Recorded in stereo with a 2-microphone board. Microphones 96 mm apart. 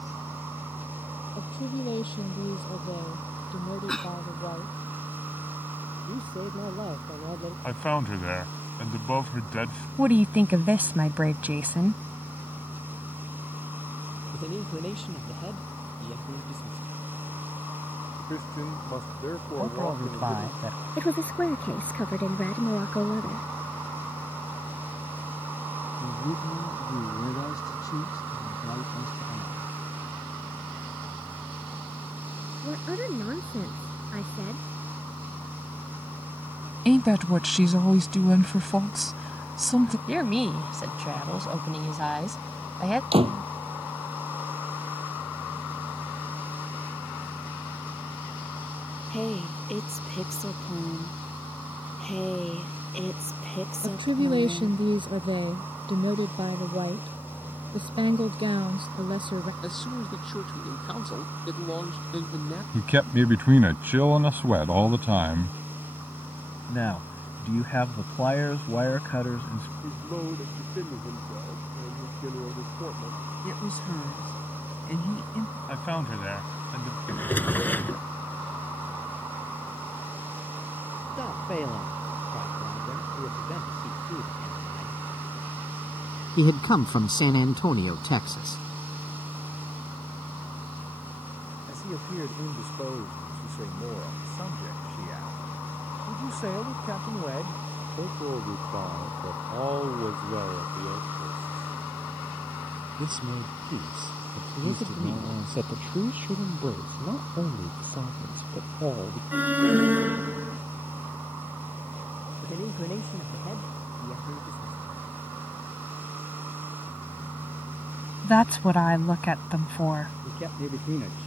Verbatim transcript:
Of tribulation these are they, denoted by the wife. You saved my life, my lord. I found her there, and above her dead... What do you think of this, my brave Jason? With an inclination of the head, the emperor dismissed him. Christian must therefore walk in the that it was a square case covered in red Morocco leather. The written grew red as to cheeks and bright as to eyes. What utter nonsense, I said. Ain't that what she's always doing for folks? Something... Dear me, said Traddles, opening his eyes. I had... Hey, it's Pixelpone. Hey, it's Pixelpone. Of tribulation these are they, denoted by the white. The spangled gowns, the lesser... As soon as the church was in council, it launched in the net... He kept me between a chill and a sweat all the time. Now, do you have the pliers, wire cutters, and... His mode of defending himself and his general deportment. It was hers, and he... Imp- I found her there, and the... Stop failing, cried Brandon, who had begun to see through the pantomime. He had come from San Antonio, Texas. As he appeared indisposed to say more on the subject, she asked, "Did you sail with Captain Wegg?" Corporal replied that all was well at the outposts. This made peace, but it was agreed that the truce should embrace not only the sovereigns, but all the... With an inclination of the head, the emperor dismissed him. That's what I look at them for. We kept near between a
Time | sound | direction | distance
1.4 | a woman speaking | 50° left (ahead or behind) | ?
3.9 | a cough | 5° left (ahead or behind) | ?
6.1 | a man speaking | 60° right (ahead or behind) | ?
7.6 | a man speaking | 15° left (ahead or behind) | ?
10.0 | a woman speaking | 20° right (ahead or behind) | ?
14.3 | a man speaking | 5° right (ahead or behind) | ?
18.2 | a man speaking | 30° left (ahead or behind) | ?
19.6 | a man speaking | 25° right (ahead or behind) | ?
21.0 | a woman speaking | 15° left (ahead or behind) | ?
26.0 | a man speaking | 40° left (ahead or behind) | ?
32.6 | a woman speaking | 15° right (ahead or behind) | ?
36.9 | a woman speaking | centre (ahead or behind) | ?
40.1 | a woman speaking | 5° right (ahead or behind) | ?
43.1 | a door slam | 80° right | ?
49.1 | a woman speaking | 5° left (ahead or behind) | ?
53.8 | a woman speaking | 60° right (ahead or behind) | ?
59.6 | a man speaking | 5° left (ahead or behind) | ?
62.7 | a man speaking | 20° right (ahead or behind) | ?
66.7 | a man speaking | 20° left (ahead or behind) | ?
69.8 | a man speaking | 5° right (ahead or behind) | ?
73.4 | a woman speaking | 15° left (ahead or behind) | ?
75.7 | a man speaking | 10° left (ahead or behind) | ?
77.1 | a drawer | 20° left (ahead or behind) | ?
81.2 | a man speaking | 10° left (ahead or behind) | ?
86.4 | a man speaking | 50° left (ahead or behind) | ?
91.7 | a man speaking | centre (ahead or behind) | ?
98.0 | a man speaking | 85° right | ?
103.0 | a man speaking | 55° right (ahead or behind) | ?
104.6 | a man speaking | 15° right (ahead or behind) | ?
109.3 | an alarm | 20° right (ahead or behind) | ?
112.4 | a man speaking | 20° left (ahead or behind) | ?
118.2 | a woman speaking | 15° left (ahead or behind) | ?
120.2 | a man speaking | 5° right (ahead or behind) | ?